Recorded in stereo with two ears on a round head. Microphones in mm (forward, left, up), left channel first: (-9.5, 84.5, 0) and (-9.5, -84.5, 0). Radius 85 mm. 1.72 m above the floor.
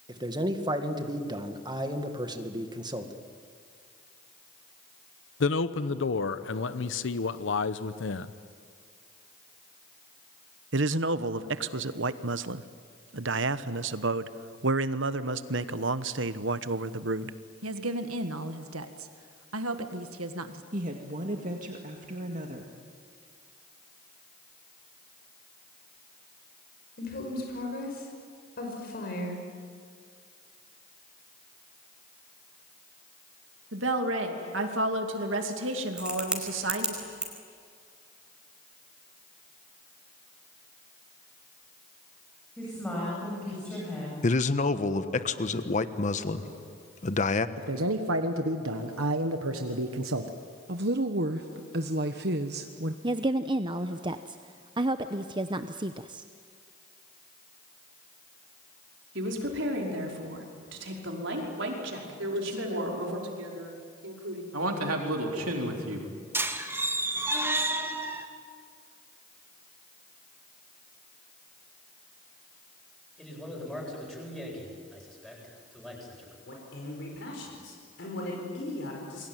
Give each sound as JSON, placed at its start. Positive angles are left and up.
{"t": 0.1, "sound": "a man speaking", "side_deg": -25, "distance_m": 2.0}
{"t": 5.4, "sound": "a man speaking", "side_deg": 70, "distance_m": 1.0}
{"t": 10.7, "sound": "a man speaking", "side_deg": -70, "distance_m": 1.1}
{"t": 17.6, "sound": "a woman speaking", "side_deg": -85, "distance_m": 1.8}
{"t": 20.7, "sound": "a woman speaking", "side_deg": -45, "distance_m": 2.0}
{"t": 27.0, "sound": "a woman speaking", "side_deg": 55, "distance_m": 6.0}
{"t": 33.7, "sound": "a woman speaking", "side_deg": -70, "distance_m": 2.5}
{"t": 36.0, "sound": "a crack", "side_deg": -5, "distance_m": 5.0}
{"t": 42.6, "sound": "a woman speaking", "side_deg": 5, "distance_m": 8.5}
{"t": 44.2, "sound": "a man speaking", "side_deg": 40, "distance_m": 1.3}
{"t": 47.6, "sound": "a man speaking", "side_deg": -80, "distance_m": 1.4}
{"t": 50.7, "sound": "a woman speaking", "side_deg": -55, "distance_m": 1.1}
{"t": 53.0, "sound": "a woman speaking", "side_deg": -25, "distance_m": 0.8}
{"t": 59.1, "sound": "a woman speaking", "side_deg": -70, "distance_m": 5.5}
{"t": 62.2, "sound": "a woman speaking", "side_deg": -85, "distance_m": 6.5}
{"t": 64.5, "sound": "a man speaking", "side_deg": -85, "distance_m": 4.0}
{"t": 66.3, "sound": "a squeak", "side_deg": -15, "distance_m": 1.6}
{"t": 73.2, "sound": "a man speaking", "side_deg": 0, "distance_m": 8.5}
{"t": 76.5, "sound": "a man speaking", "side_deg": 65, "distance_m": 5.5}